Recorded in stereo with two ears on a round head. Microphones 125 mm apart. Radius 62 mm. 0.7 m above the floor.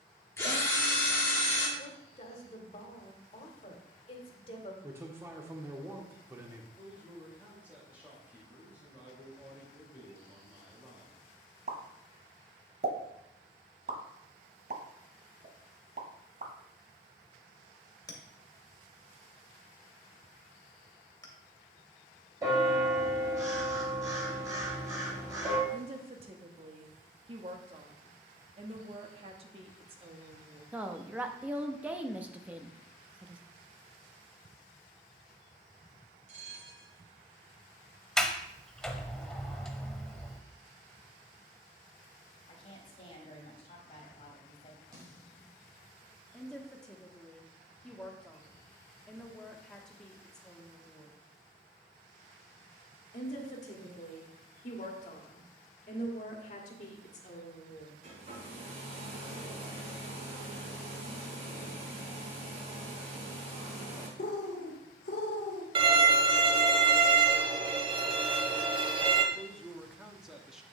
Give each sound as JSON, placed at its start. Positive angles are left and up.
{"t": 0.4, "sound": "a drill", "side_deg": 20, "distance_m": 1.9}
{"t": 1.8, "sound": "a woman speaking", "side_deg": 40, "distance_m": 1.6}
{"t": 4.8, "sound": "a man speaking", "side_deg": -20, "distance_m": 1.3}
{"t": 6.8, "sound": "a man speaking", "side_deg": -15, "distance_m": 3.0}
{"t": 11.7, "sound": "a pop", "side_deg": -60, "distance_m": 1.3}
{"t": 18.1, "sound": "a clink", "side_deg": 25, "distance_m": 1.6}
{"t": 22.4, "sound": "a bell", "side_deg": -25, "distance_m": 3.0}
{"t": 25.7, "sound": "a woman speaking", "side_deg": -40, "distance_m": 1.2}
{"t": 30.7, "sound": "a woman speaking", "side_deg": -10, "distance_m": 0.7}
{"t": 36.3, "sound": "a bell", "side_deg": -60, "distance_m": 2.0}
{"t": 38.2, "sound": "a sliding door", "side_deg": 5, "distance_m": 0.8}
{"t": 42.5, "sound": "a woman speaking", "side_deg": 45, "distance_m": 1.7}
{"t": 44.9, "sound": "a snare drum", "side_deg": -30, "distance_m": 4.0}
{"t": 46.3, "sound": "a woman speaking", "side_deg": 5, "distance_m": 1.3}
{"t": 53.1, "sound": "a woman speaking", "side_deg": 55, "distance_m": 1.8}
{"t": 58.0, "sound": "a hair dryer", "side_deg": -50, "distance_m": 5.0}
{"t": 64.2, "sound": "a bird", "side_deg": 80, "distance_m": 1.5}
{"t": 65.8, "sound": "a violin", "side_deg": -40, "distance_m": 0.9}
{"t": 69.3, "sound": "a man speaking", "side_deg": -5, "distance_m": 0.9}